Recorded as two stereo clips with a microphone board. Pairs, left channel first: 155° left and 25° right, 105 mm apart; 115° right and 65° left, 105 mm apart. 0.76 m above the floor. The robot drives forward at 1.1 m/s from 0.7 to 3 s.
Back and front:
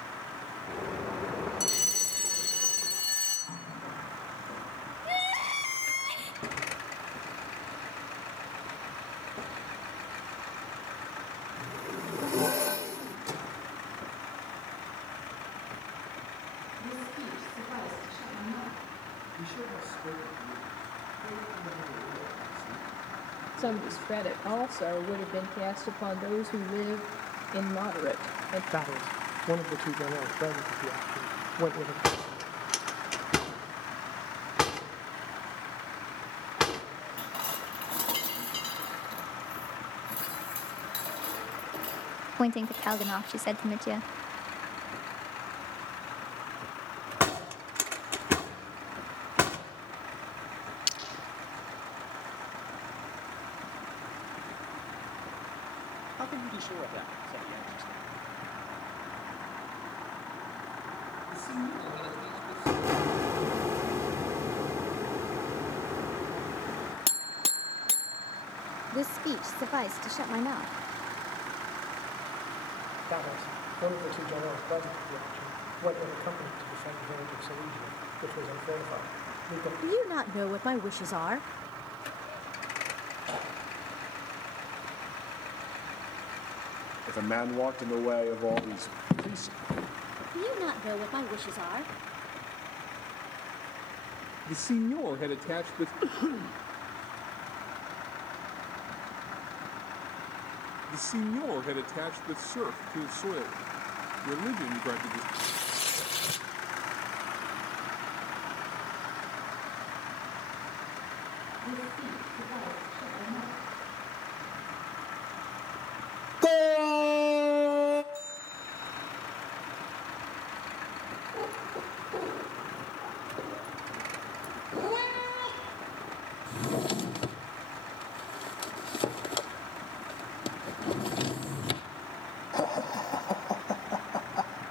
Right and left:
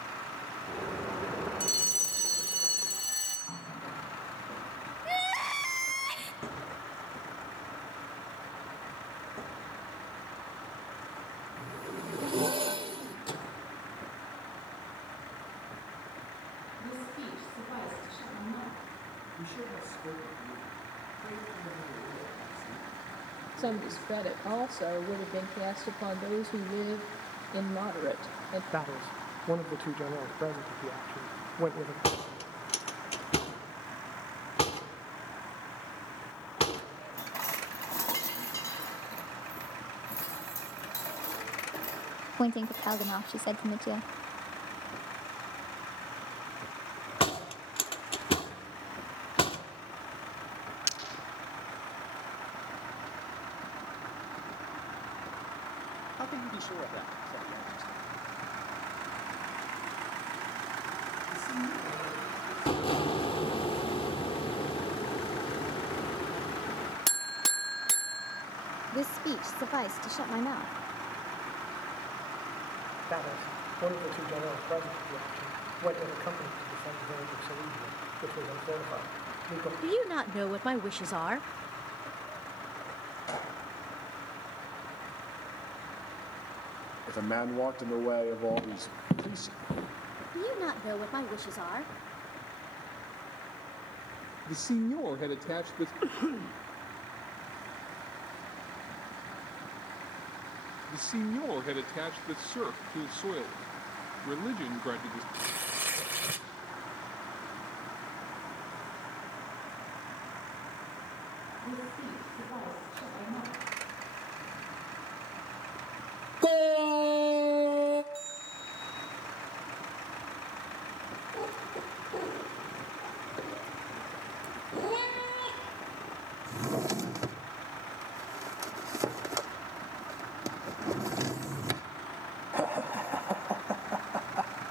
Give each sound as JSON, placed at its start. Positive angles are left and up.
{"t": 1.6, "sound": "a fire alarm", "azimuth_deg": -110, "distance_m": 4.5}
{"t": 3.5, "sound": "a running tap", "azimuth_deg": -175, "distance_m": 0.9}
{"t": 5.0, "sound": "crying", "azimuth_deg": -25, "distance_m": 1.9}
{"t": 6.4, "sound": "a thud", "azimuth_deg": 5, "distance_m": 10.0}
{"t": 11.6, "sound": "a zipper", "azimuth_deg": 35, "distance_m": 2.0}
{"t": 13.3, "sound": "a microwave", "azimuth_deg": -80, "distance_m": 2.0}
{"t": 16.8, "sound": "a woman speaking", "azimuth_deg": -75, "distance_m": 9.0}
{"t": 19.4, "sound": "a man speaking", "azimuth_deg": -45, "distance_m": 7.5}
{"t": 23.6, "sound": "a woman speaking", "azimuth_deg": 100, "distance_m": 0.9}
{"t": 28.7, "sound": "a man speaking", "azimuth_deg": 110, "distance_m": 0.9}
{"t": 32.0, "sound": "a door slam", "azimuth_deg": -110, "distance_m": 1.9}
{"t": 37.2, "sound": "dishes clattering", "azimuth_deg": -50, "distance_m": 4.0}
{"t": 42.4, "sound": "a woman speaking", "azimuth_deg": -115, "distance_m": 0.6}
{"t": 47.2, "sound": "a door slam", "azimuth_deg": -90, "distance_m": 1.6}
{"t": 50.9, "sound": "breaking glass", "azimuth_deg": 5, "distance_m": 4.0}
{"t": 56.2, "sound": "a man speaking", "azimuth_deg": -65, "distance_m": 1.3}
{"t": 61.3, "sound": "a man speaking", "azimuth_deg": -175, "distance_m": 8.0}
{"t": 62.7, "sound": "an explosion", "azimuth_deg": -85, "distance_m": 1.8}
{"t": 67.1, "sound": "a buzzer", "azimuth_deg": -25, "distance_m": 0.5}
{"t": 68.9, "sound": "a woman speaking", "azimuth_deg": -70, "distance_m": 0.7}
{"t": 73.1, "sound": "a man speaking", "azimuth_deg": -5, "distance_m": 3.5}
{"t": 79.8, "sound": "a woman speaking", "azimuth_deg": -10, "distance_m": 0.7}
{"t": 83.3, "sound": "a gunshot", "azimuth_deg": -55, "distance_m": 1.9}
{"t": 87.1, "sound": "a man speaking", "azimuth_deg": -150, "distance_m": 1.3}
{"t": 88.5, "sound": "footsteps", "azimuth_deg": -115, "distance_m": 3.5}
{"t": 90.3, "sound": "a woman speaking", "azimuth_deg": -60, "distance_m": 1.4}
{"t": 94.5, "sound": "a man speaking", "azimuth_deg": -145, "distance_m": 0.8}
{"t": 96.0, "sound": "a cough", "azimuth_deg": 180, "distance_m": 0.6}
{"t": 100.9, "sound": "a man speaking", "azimuth_deg": 5, "distance_m": 0.8}
{"t": 105.3, "sound": "tearing paper", "azimuth_deg": 140, "distance_m": 1.1}
{"t": 111.6, "sound": "a woman speaking", "azimuth_deg": -50, "distance_m": 7.0}
{"t": 116.4, "sound": "a shout", "azimuth_deg": 70, "distance_m": 0.8}
{"t": 118.1, "sound": "a bell", "azimuth_deg": -90, "distance_m": 5.5}
{"t": 121.3, "sound": "a cat meowing", "azimuth_deg": -75, "distance_m": 4.0}
{"t": 126.5, "sound": "a drawer", "azimuth_deg": 125, "distance_m": 0.9}
{"t": 132.5, "sound": "laughter", "azimuth_deg": 135, "distance_m": 1.1}